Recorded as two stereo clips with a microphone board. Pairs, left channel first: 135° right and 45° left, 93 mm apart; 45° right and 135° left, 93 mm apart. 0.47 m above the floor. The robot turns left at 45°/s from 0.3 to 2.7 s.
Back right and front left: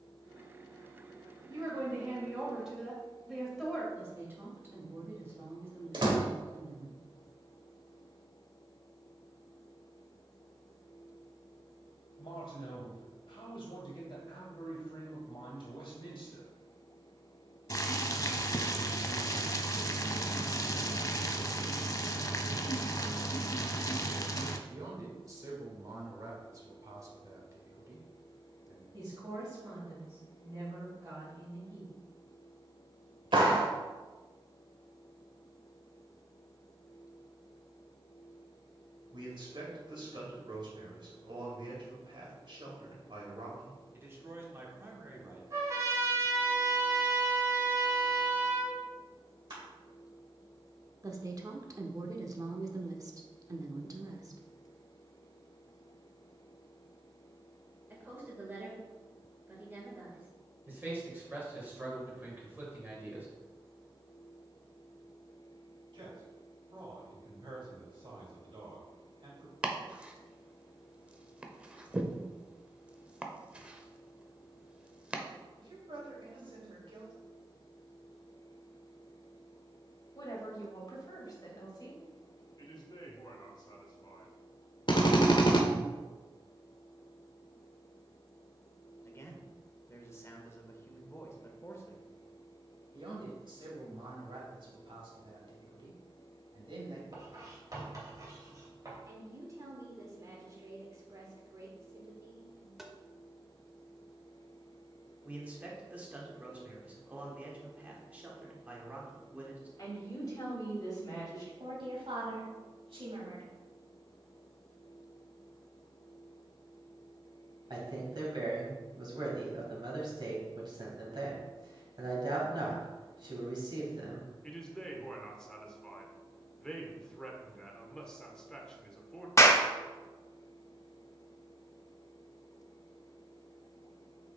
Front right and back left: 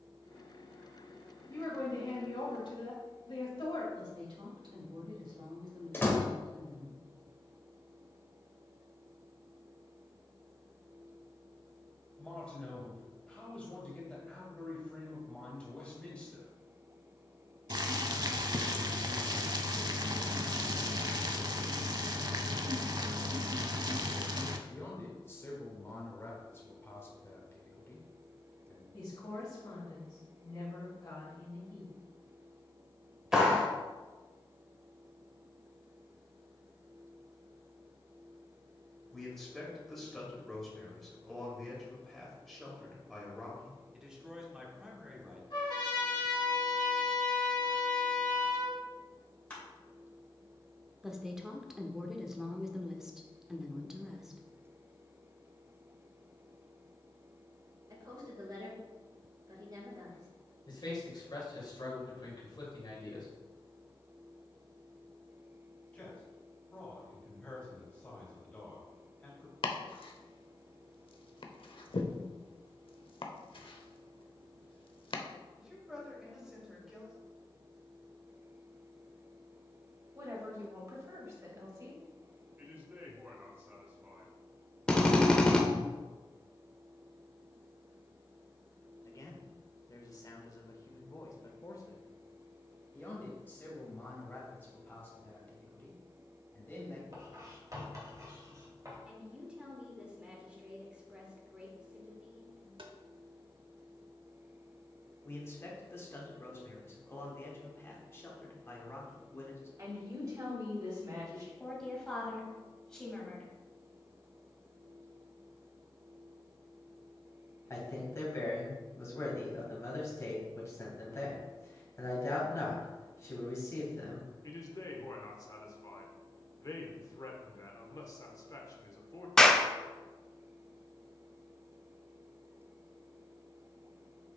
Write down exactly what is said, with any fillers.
You are going to hand me over to the, the authorities. Yes, they talked and worried as long as the machine was clean. Martineau, how is one to get that Avebury frame of mine to Westminster? Beyond it, several minor rabbits will pass without difficulty. His correspondence never got in a heap. We inspect the stunted rosemaries along the edge of a path sheltered by a rocky. It destroys my primary right. Thus they talked and boarded as long as the mist, and then went to rest. I posted the letter, but he never dies. His face expressed his struggle between conflicting ideas. Jet, broad in comparison to the size of the dog, and for Is your brother innocent or guilty? Whatever you all prefer, said Elsie. It is they who are not satisfied. Again, there's a sound as of a human voice, but hoarsely. Beyond it, several minor rapids will pass without difficulty, and then they... And you tell me this magistrate expressed great sympathy? We inspect the stunted rosemaries along the edge of a path sheltered by a rocky, wooded... And you tell me this magistrate... Poor dear father, she murmured. I think their bearing was worthy of the mother state which sent them there, and I doubt not she will receive them. It is they who are not satisfied. They who threaten that unless satisfaction is afforded...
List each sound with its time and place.
1.5 s a woman speaking: 15° left, 2 m; by 3.8 s 40° right, 2 m
3.9 s a woman speaking: 105° left, 2.5 m
5.9 s a door slam: 20° left, 1.4 m
12.2 s a man speaking: 125° right, 1.7 m
17.7 s boiling: 175° left, 0.6 m
24.7 s a man speaking: 10° left, 1.7 m
28.9 s a woman speaking: straight ahead, 3 m
33.3 s a clap: 50° left, 1.4 m
39.1 s a man speaking: 40° left, 2.5 m
43.9 s a man speaking: 60° left, 1.3 m
45.5 s a trumpet: 5° right, 3 m
49.5 s crushing: 25° left, 2.5 m
51.0 s a woman speaking: 50° left, 0.9 m
57.9 s a woman speaking: 110° left, 2 m
60.7 s a man speaking: 20° right, 2 m
65.9 s a man speaking: 30° left, 3 m
69.6 s chopping: 30° right, 0.7 m
75.6 s a woman speaking: 50° left, 2.5 m
80.2 s a woman speaking: 175° right, 2 m
82.6 s a man speaking: 160° right, 2 m
84.9 s a drill: 125° right, 0.9 m
89.0 s a man speaking: 85° right, 1.1 m
92.9 s a man speaking: 25° left, 2.5 m
97.1 s writing: 90° left, 2.5 m
99.1 s a woman speaking: 65° left, 1.7 m
102.8 s tapping: 130° left, 0.7 m
105.2 s a man speaking: 15° right, 1.4 m
109.8 s a woman speaking: straight behind, 3 m
111.6 s a woman speaking: 35° left, 2 m
117.7 s a man speaking: 10° left, 2.5 m
124.4 s a man speaking: 60° right, 1.1 m
129.4 s a clap: 125° right, 0.6 m